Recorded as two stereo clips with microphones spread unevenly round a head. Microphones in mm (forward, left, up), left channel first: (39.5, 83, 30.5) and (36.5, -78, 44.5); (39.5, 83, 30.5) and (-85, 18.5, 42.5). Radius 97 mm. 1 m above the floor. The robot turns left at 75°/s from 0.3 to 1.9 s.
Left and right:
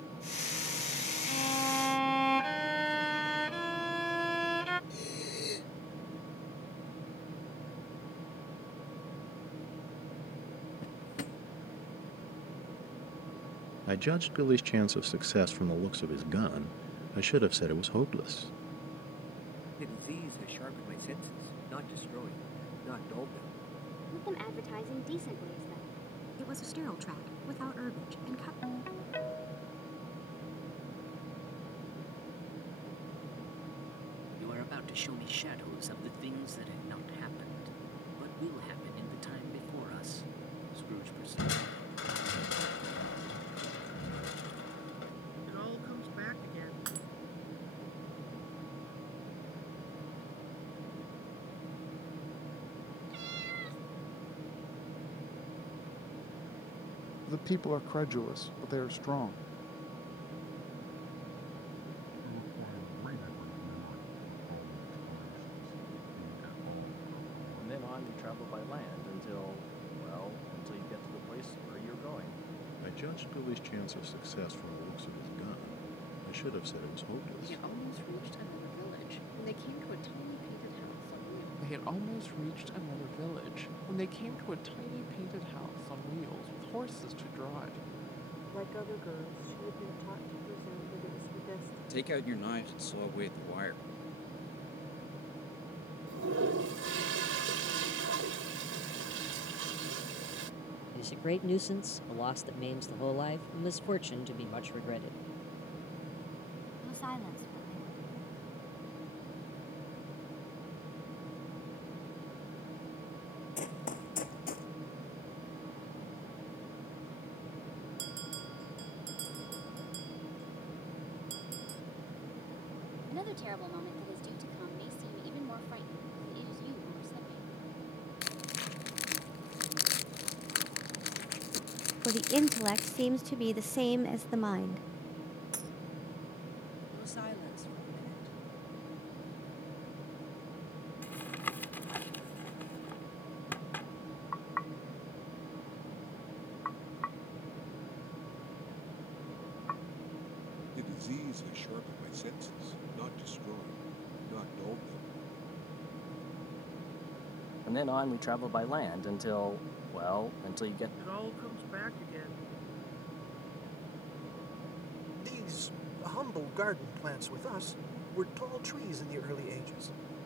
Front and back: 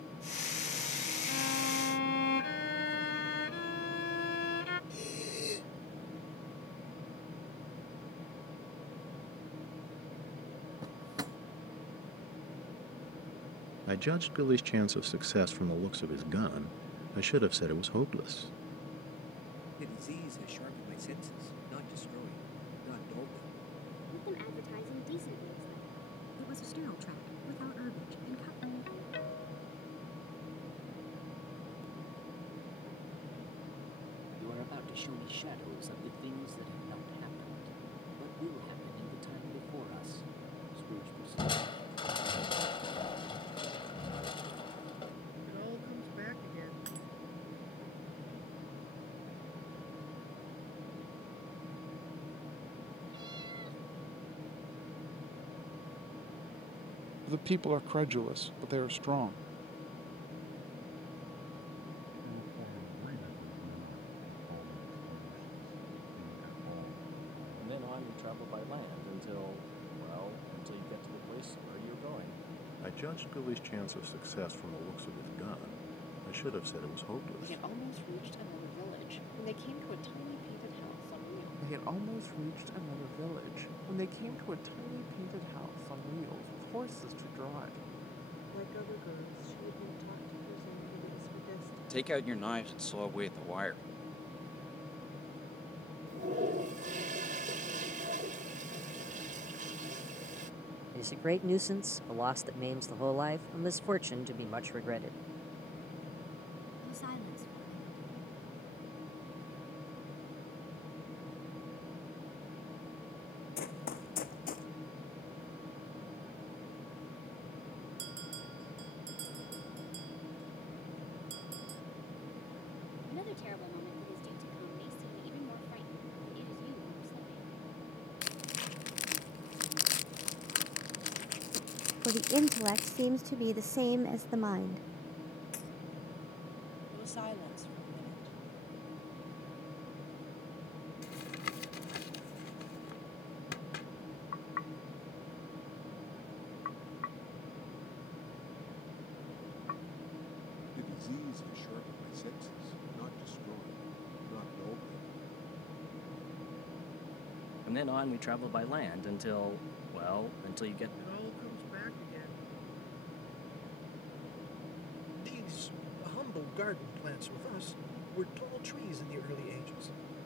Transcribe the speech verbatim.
I judged Billy's chance of success from the looks of his gun. I should have said it was hopeless. The disease has sharpened my senses, not destroyed, not dulled them. Let them advertise in decent ways, then. It was a sterile track, without herbage, and cut. You are about to show me shadows of the things that have not happened, but will happen in the time before us. Scrooge proceeded. The people are credulous, but they are strong. And then on you travel by land until, well, until you get to the place where you're going. I judged Billy's chance of success from the looks of his gun. I should have said it was hopeless. They had almost reached another village when they came to a tiny painted house on wheels. They had almost reached another village when they came to a tiny painted house on wheels with horses to drive. Like other girls, she had been taught to presume that it was her destiny. Take out your knives and saw away at the wire. It is a great nuisance, a loss that maims the whole life, a misfortune to be much regretted. No silence. Another terrible moment that is due to come may seem even more frightening, because it is you who are slipping. For the intellect seems to be the same as the mind. No silence for a minute. The disease has sharpened my senses. Not destroyed, not dulled them. And then on we travel by land until, well, until you get... It all comes back again. These humble garden plants with us were tall trees in the early ages.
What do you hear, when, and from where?
1.3 s a violin: 45° left; by 4.8 s straight ahead
4.9 s breathing: 65° left
10.8 s a drawer: 140° left
13.9 s a man speaking: 135° right
19.8 s a man speaking: 10° left
24.1 s a woman speaking: 5° left
26.4 s a woman speaking: straight ahead
28.6 s a ringtone: 10° left
34.4 s a man speaking: 85° right
41.4 s crushing: 85° left
45.5 s a woman speaking: 105° right
46.9 s breaking glass: 95° right
53.1 s a cat meowing: 85° right
57.3 s a man speaking: 155° left
62.1 s a man speaking: 110° right
67.6 s a man speaking: 165° left
72.8 s a man speaking: 100° left
77.4 s a woman speaking: 70° left
81.6 s a woman speaking: 155° left
88.5 s a woman speaking: 10° left
91.9 s a man speaking: 110° left
96.1 s a toilet flushing: 100° right
100.9 s a man speaking: 130° left
106.8 s a woman speaking: 5° left
113.6 s running footsteps: 45° left; by 114.7 s 55° left
118.0 s a bell: 125° right
123.1 s a woman speaking: 25° right
128.2 s tearing paper: 60° left
132.1 s a woman speaking: 165° left
135.5 s a dropped coin: 25° right
136.9 s a woman speaking: 70° left
141.0 s tapping: 10° left
144.3 s knocking: 5° left
150.8 s a man speaking: 35° right
157.7 s a man speaking: 20° left
161.0 s a woman speaking: 10° right
165.2 s a man speaking: 20° right